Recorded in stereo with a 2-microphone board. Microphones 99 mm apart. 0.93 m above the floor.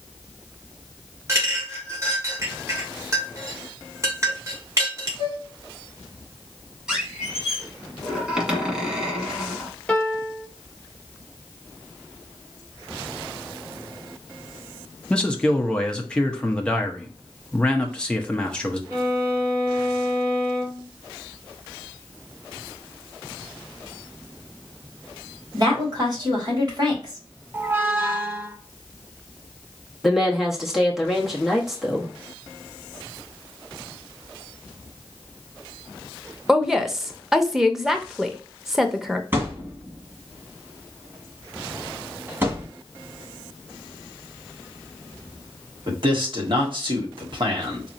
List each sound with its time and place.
1.3 s a clink: 30° right (ahead or behind), 1.8 m
5.2 s a flute: 40° right (ahead or behind), 1.0 m
6.9 s a squeak: 10° right (ahead or behind), 1.4 m
9.9 s a piano: 15° left (ahead or behind), 0.8 m
15.1 s a man speaking: 10° left (ahead or behind), 0.7 m
18.9 s a violin: 30° right (ahead or behind), 2.5 m
25.5 s a woman speaking: 45° right (ahead or behind), 2.5 m
27.5 s a squeak: 20° right (ahead or behind), 0.6 m
30.0 s a woman speaking: centre (ahead or behind), 1.4 m
36.5 s a woman speaking: 5° right (ahead or behind), 0.7 m
39.3 s a thud: 20° right (ahead or behind), 1.8 m
45.9 s a man speaking: 55° right (ahead or behind), 1.5 m